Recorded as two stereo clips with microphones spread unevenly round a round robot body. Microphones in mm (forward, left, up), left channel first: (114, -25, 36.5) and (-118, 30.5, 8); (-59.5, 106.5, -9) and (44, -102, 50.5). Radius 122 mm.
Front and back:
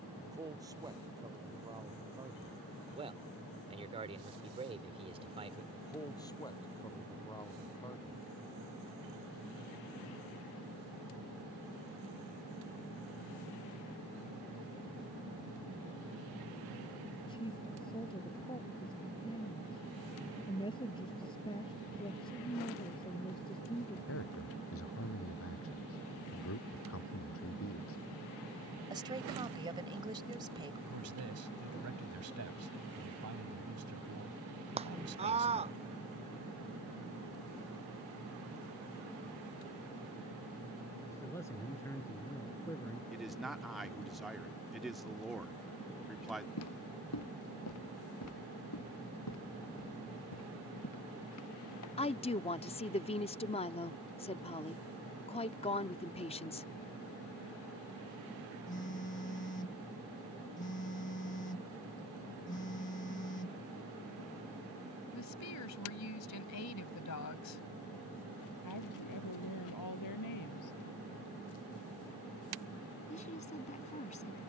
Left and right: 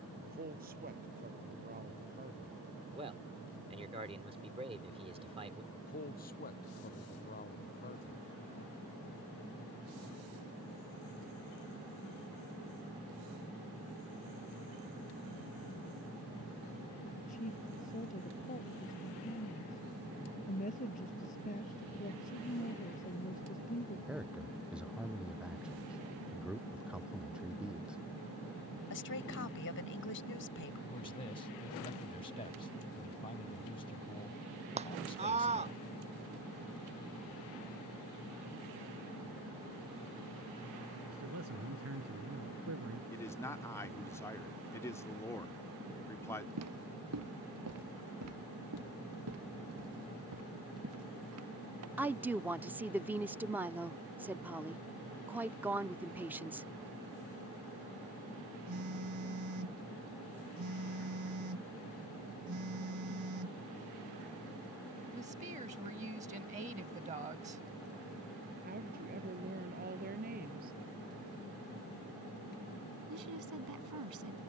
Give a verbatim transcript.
Cold sweat covered the brow of the Cardinal. Well, then your guardian must be brave if he is to fight with... Cold sweat covered the brow of the Cardinal. Chief consulted the pulse of his companion. The message was dispatched to correct certain matters that most distinguished character is a homely advantage, and wrote with complimentary deeds. A stray copy of an English newspaper. Who's this? Directed their steps. They will find it reduced to blood. Ah! It is not I who desire it. It is the Lord, replied the king. I do want to see the Venus de Milo, said Polly, quite gone with impatience. The spears were used in aid of the dogs. How did you ever learn all their names? You should have said that first.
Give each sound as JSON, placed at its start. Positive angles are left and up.
{"t": 0.2, "sound": "a man speaking", "azimuth_deg": -115}
{"t": 3.0, "sound": "a man speaking", "azimuth_deg": -135}
{"t": 5.7, "sound": "a man speaking", "azimuth_deg": 60}
{"t": 17.2, "sound": "a woman speaking", "azimuth_deg": 55}
{"t": 24.1, "sound": "a man speaking", "azimuth_deg": 20}
{"t": 28.9, "sound": "a woman speaking", "azimuth_deg": 95}
{"t": 30.9, "sound": "a man speaking", "azimuth_deg": 180}
{"t": 34.8, "sound": "a scream", "azimuth_deg": -125}
{"t": 41.1, "sound": "a man speaking", "azimuth_deg": -95}
{"t": 43.1, "sound": "a man speaking", "azimuth_deg": 90}
{"t": 46.6, "sound": "footsteps", "azimuth_deg": -40}
{"t": 52.0, "sound": "a woman speaking", "azimuth_deg": 40}
{"t": 58.7, "sound": "a phone buzzing", "azimuth_deg": -75}
{"t": 65.1, "sound": "a woman speaking", "azimuth_deg": 0}
{"t": 68.6, "sound": "a woman speaking", "azimuth_deg": -10}
{"t": 73.1, "sound": "a woman speaking", "azimuth_deg": -75}